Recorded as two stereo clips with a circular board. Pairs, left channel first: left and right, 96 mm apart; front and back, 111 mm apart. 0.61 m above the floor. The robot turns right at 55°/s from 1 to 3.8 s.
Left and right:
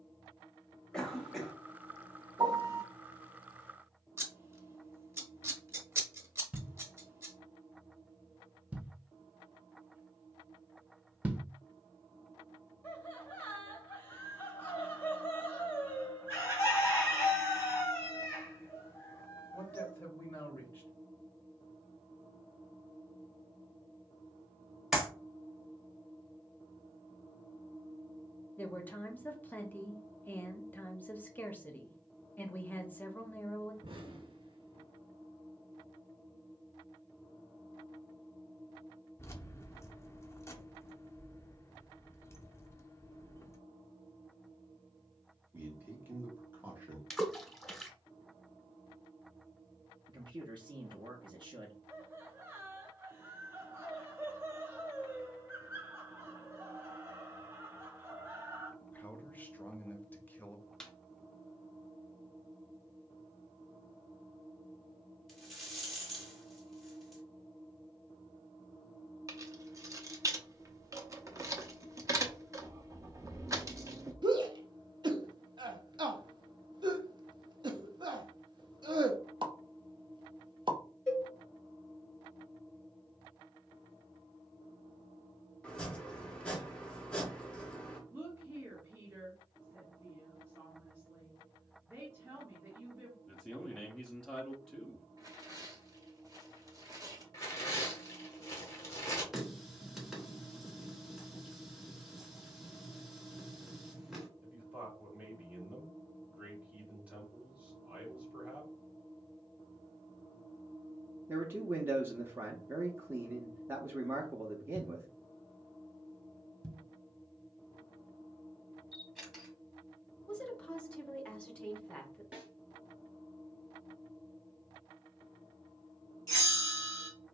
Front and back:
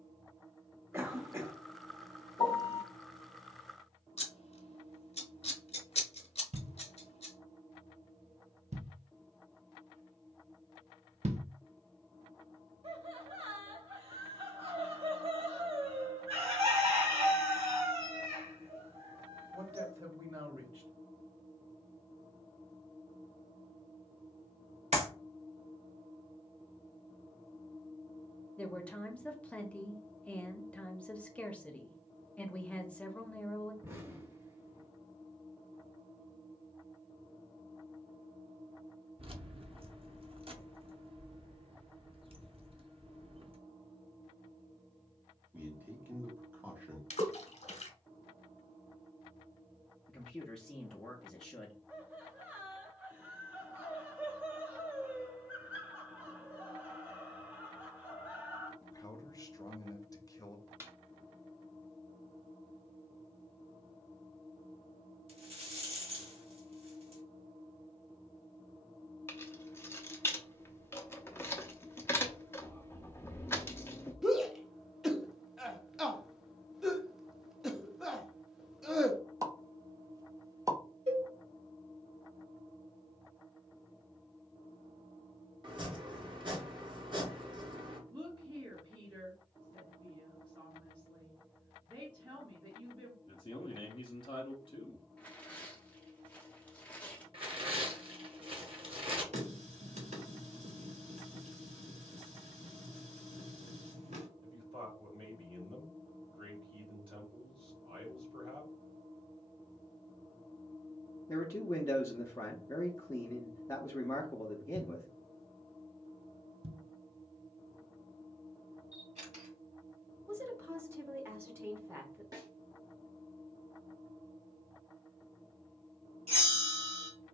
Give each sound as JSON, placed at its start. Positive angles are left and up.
{"t": 0.9, "sound": "a cough", "azimuth_deg": 160, "distance_m": 1.1}
{"t": 2.4, "sound": "a piano", "azimuth_deg": -50, "distance_m": 0.6}
{"t": 4.2, "sound": "scissors", "azimuth_deg": -25, "distance_m": 0.9}
{"t": 6.5, "sound": "a thud", "azimuth_deg": -165, "distance_m": 0.6}
{"t": 12.8, "sound": "laughter", "azimuth_deg": 155, "distance_m": 2.0}
{"t": 16.3, "sound": "a bird", "azimuth_deg": 150, "distance_m": 1.9}
{"t": 19.5, "sound": "a man speaking", "azimuth_deg": 160, "distance_m": 2.0}
{"t": 24.9, "sound": "a clap", "azimuth_deg": -175, "distance_m": 1.7}
{"t": 28.6, "sound": "a woman speaking", "azimuth_deg": 60, "distance_m": 0.7}
{"t": 33.8, "sound": "an explosion", "azimuth_deg": -110, "distance_m": 1.1}
{"t": 39.2, "sound": "keys jangling", "azimuth_deg": 150, "distance_m": 0.6}
{"t": 45.5, "sound": "a man speaking", "azimuth_deg": -130, "distance_m": 1.1}
{"t": 47.1, "sound": "a splash", "azimuth_deg": 0, "distance_m": 1.0}
{"t": 50.1, "sound": "a man speaking", "azimuth_deg": -80, "distance_m": 0.8}
{"t": 51.9, "sound": "laughter", "azimuth_deg": -120, "distance_m": 0.7}
{"t": 58.8, "sound": "a man speaking", "azimuth_deg": 30, "distance_m": 0.7}
{"t": 60.8, "sound": "a snare drum", "azimuth_deg": 165, "distance_m": 0.6}
{"t": 65.3, "sound": "a rattle", "azimuth_deg": 175, "distance_m": 1.5}
{"t": 69.3, "sound": "keys jangling", "azimuth_deg": -55, "distance_m": 0.7}
{"t": 74.2, "sound": "a shout", "azimuth_deg": -95, "distance_m": 0.7}
{"t": 79.4, "sound": "a pop", "azimuth_deg": -120, "distance_m": 0.8}
{"t": 81.1, "sound": "a cowbell", "azimuth_deg": 170, "distance_m": 2.5}
{"t": 85.6, "sound": "chopping", "azimuth_deg": 165, "distance_m": 1.1}
{"t": 88.1, "sound": "a woman speaking", "azimuth_deg": -150, "distance_m": 1.8}
{"t": 93.3, "sound": "a man speaking", "azimuth_deg": 10, "distance_m": 0.9}
{"t": 95.2, "sound": "tearing paper", "azimuth_deg": -70, "distance_m": 1.0}
{"t": 97.3, "sound": "tearing paper", "azimuth_deg": 145, "distance_m": 1.2}
{"t": 99.3, "sound": "a running tap", "azimuth_deg": -175, "distance_m": 1.1}
{"t": 104.4, "sound": "a man speaking", "azimuth_deg": -165, "distance_m": 1.7}
{"t": 111.3, "sound": "a man speaking", "azimuth_deg": -45, "distance_m": 0.7}
{"t": 114.8, "sound": "a thud", "azimuth_deg": 165, "distance_m": 0.6}
{"t": 118.9, "sound": "a camera shutter", "azimuth_deg": 180, "distance_m": 2.5}
{"t": 120.3, "sound": "a woman speaking", "azimuth_deg": 150, "distance_m": 1.0}
{"t": 122.3, "sound": "a snare drum", "azimuth_deg": -155, "distance_m": 1.3}
{"t": 126.3, "sound": "a bell", "azimuth_deg": 145, "distance_m": 2.0}